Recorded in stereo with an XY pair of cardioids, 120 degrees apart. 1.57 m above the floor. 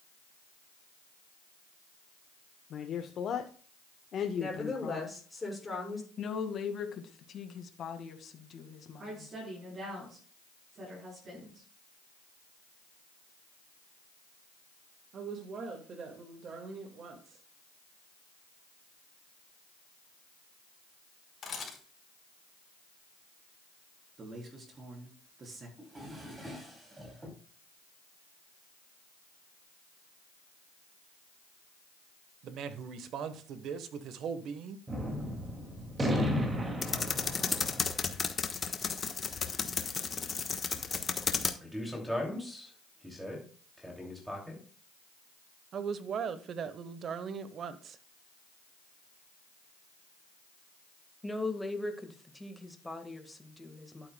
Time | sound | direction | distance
2.7 | a man speaking | 45° left | 1.0 m
4.3 | a woman speaking | 10° left | 6.5 m
6.2 | a woman speaking | 45° left | 1.9 m
9.0 | a woman speaking | 40° right | 8 m
15.1 | a woman speaking | 50° right | 1.9 m
21.4 | a camera shutter | 30° left | 4.5 m
24.2 | a man speaking | 35° right | 4 m
25.8 | a drawer | 20° right | 5 m
32.4 | a man speaking | 65° right | 1.2 m
34.9 | a gunshot | 25° right | 2 m
36.8 | typing on a keyboard | 30° left | 1.2 m
41.6 | a man speaking | 5° right | 2.5 m
45.7 | a woman speaking | 50° right | 1.0 m
51.2 | a woman speaking | 5° left | 1.7 m